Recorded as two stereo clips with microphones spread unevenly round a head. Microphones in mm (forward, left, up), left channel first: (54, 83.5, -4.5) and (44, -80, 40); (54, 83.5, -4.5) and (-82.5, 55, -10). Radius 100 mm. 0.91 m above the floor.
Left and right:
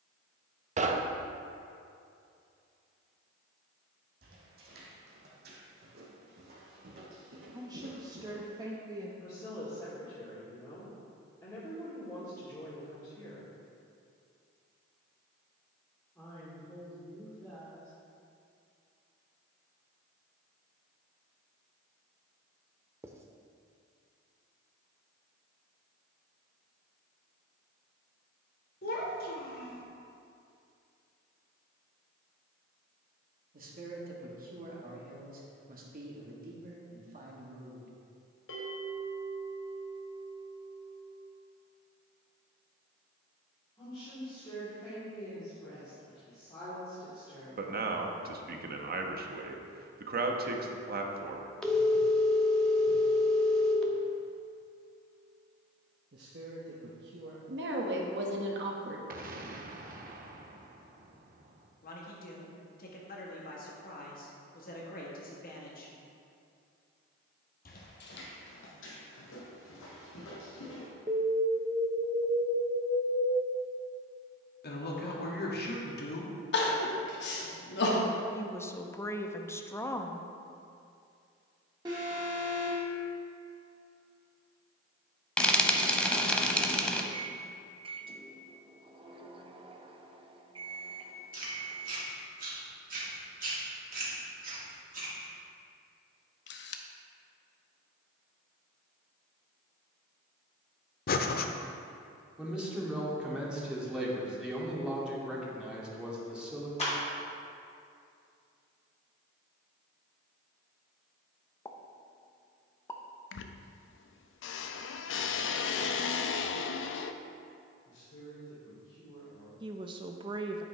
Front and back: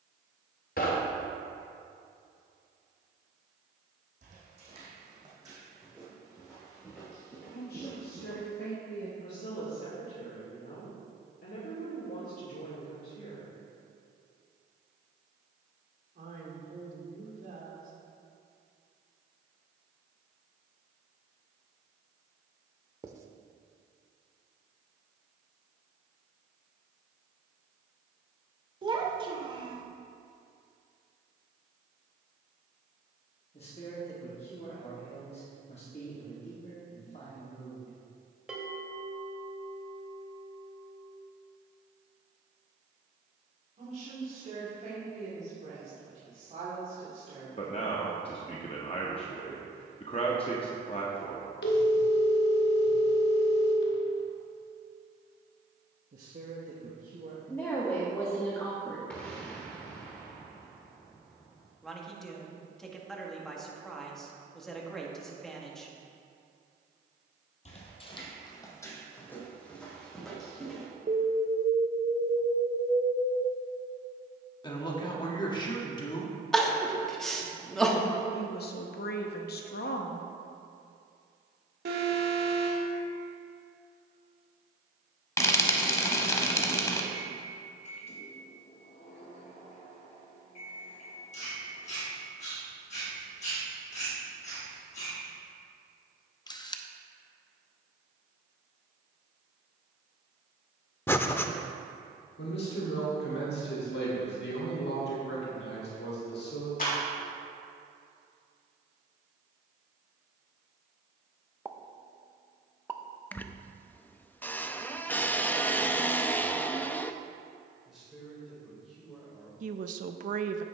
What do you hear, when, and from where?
0.8 s knocking: 35° right, 0.7 m
4.2 s footsteps: 120° right, 2.0 m; by 8.5 s 60° right, 3.5 m
7.5 s a woman speaking: 20° right, 1.0 m
9.2 s a woman speaking: 25° left, 3 m
16.1 s a man speaking: 170° left, 2.5 m
23.0 s writing: 115° right, 0.6 m
28.8 s a child speaking: 135° left, 1.9 m
33.5 s a man speaking: 50° right, 2 m
38.5 s a bell: 105° left, 2 m
43.8 s a woman speaking: 155° left, 3 m
47.6 s a man speaking: 55° right, 1.1 m
51.6 s a phone ringing: straight ahead, 1.2 m
56.1 s a man speaking: 130° right, 1.0 m
57.5 s a woman speaking: 70° right, 1.5 m
59.1 s an explosion: 70° right, 0.9 m
61.8 s a man speaking: 100° left, 2.0 m
67.7 s footsteps: 45° left, 1.9 m; by 70.9 s 105° left, 4.5 m
71.1 s an alarm: 170° right, 0.8 m
74.6 s a man speaking: 70° left, 1.7 m
76.5 s crying: 100° left, 1.4 m
78.3 s a woman speaking: 15° left, 0.8 m
81.8 s an alarm: 170° right, 2 m
85.4 s frying: 25° right, 0.8 m
87.1 s a microwave: 25° right, 0.8 m
91.3 s chewing: 50° right, 3 m
96.5 s a camera shutter: 75° left, 0.8 m
101.1 s breathing: 70° left, 0.6 m
102.4 s a man speaking: 5° right, 2 m
106.8 s a clap: 35° left, 3 m
111.7 s a pop: 130° left, 0.7 m
113.3 s a squeak: 90° left, 0.5 m
117.8 s a man speaking: 105° left, 3 m
119.6 s a woman speaking: 165° right, 0.5 m